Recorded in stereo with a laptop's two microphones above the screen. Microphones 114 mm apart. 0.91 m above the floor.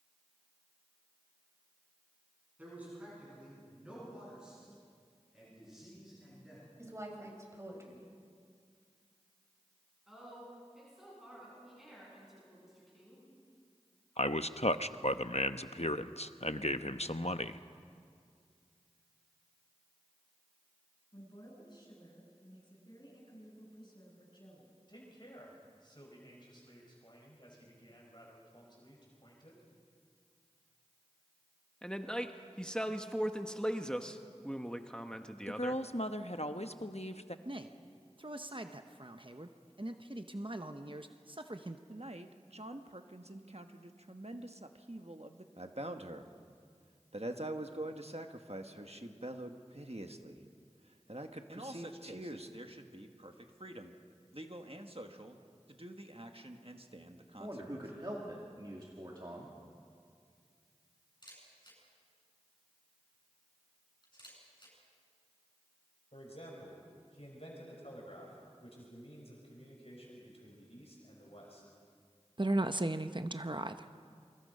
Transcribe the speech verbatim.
There was practically no water system, and disease and death. His wife writes poetry. I was touched by the man's appearance and gave him some money. When boiled with sugar, it makes a very agreeable preserve or jelly. Take care, Sylvie anxiously explained as he began rather clumsily to point it. And at night, he sallies forth and slays us, gloomily commented the, the other. The girl's mother had always believed that... Nay, throw aside that frown, Hayward, and in pity to my longing ears, suffer him. Tonight, John Perkins encountered a tremendous upheaval of the... I bound her, but as I was going to sacrifice her, she bellowed piteously, and I could perceive tears. In all such cases, there should be perfect freedom, legal and social, to do the action and stand the consequences. I wonder who could help it, mused poor Tom. For example, he invented the telegraph, which was the means of communication between the East and the West. Better not say anything to her either.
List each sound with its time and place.
2.6 s a man speaking: 15° right (ahead or behind), 9.5 m; by 6.7 s centre (ahead or behind), 13.5 m
6.8 s a woman speaking: 25° right (ahead or behind), 5.5 m
10.1 s a woman speaking: 5° right (ahead or behind), 9 m
14.2 s a man speaking: 65° left (ahead or behind), 0.8 m
21.1 s a woman speaking: 40° left (ahead or behind), 9 m
24.9 s a man speaking: 40° left (ahead or behind), 5 m
31.8 s a man speaking: 5° left (ahead or behind), 1.3 m
35.5 s a woman speaking: 65° left (ahead or behind), 0.9 m
37.5 s a man speaking: 50° right (ahead or behind), 0.8 m
41.9 s a woman speaking: 65° right (ahead or behind), 1.2 m
45.6 s a man speaking: 65° right (ahead or behind), 1.4 m
51.5 s a man speaking: 55° right (ahead or behind), 1.4 m
57.4 s a man speaking: 40° right (ahead or behind), 1.9 m
61.2 s a camera shutter: 40° left (ahead or behind), 9 m
66.1 s a man speaking: 60° left (ahead or behind), 5.5 m
72.4 s a woman speaking: 45° right (ahead or behind), 0.6 m